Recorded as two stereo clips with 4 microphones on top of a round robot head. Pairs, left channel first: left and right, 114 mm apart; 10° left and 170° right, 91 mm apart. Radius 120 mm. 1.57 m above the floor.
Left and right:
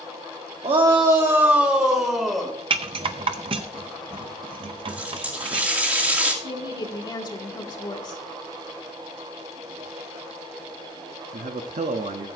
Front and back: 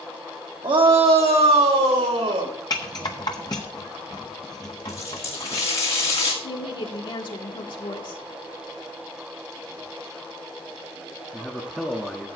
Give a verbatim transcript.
Oh! He immediately answered in Hook's voice. You have a pillow on you.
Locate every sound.
0.6 s a shout: 130° right, 1.1 m; by 2.5 s straight behind, 2.5 m
2.7 s a rattle: 55° right, 0.5 m
4.9 s a running tap: 15° right, 2 m
6.4 s a woman speaking: 40° left, 1.8 m
11.3 s a man speaking: 80° right, 0.7 m